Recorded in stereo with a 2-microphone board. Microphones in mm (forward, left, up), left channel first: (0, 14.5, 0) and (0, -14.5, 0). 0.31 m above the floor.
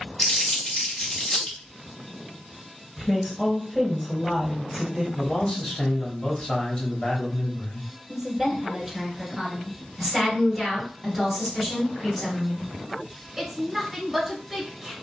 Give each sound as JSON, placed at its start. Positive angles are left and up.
{"t": 0.2, "sound": "crumpling", "side_deg": 35, "distance_m": 2.0}
{"t": 3.0, "sound": "a woman speaking", "side_deg": -5, "distance_m": 1.7}
{"t": 5.2, "sound": "a man speaking", "side_deg": 35, "distance_m": 1.1}
{"t": 8.1, "sound": "a woman speaking", "side_deg": -10, "distance_m": 1.5}
{"t": 10.0, "sound": "a woman speaking", "side_deg": -5, "distance_m": 1.8}
{"t": 13.4, "sound": "a woman speaking", "side_deg": -5, "distance_m": 1.3}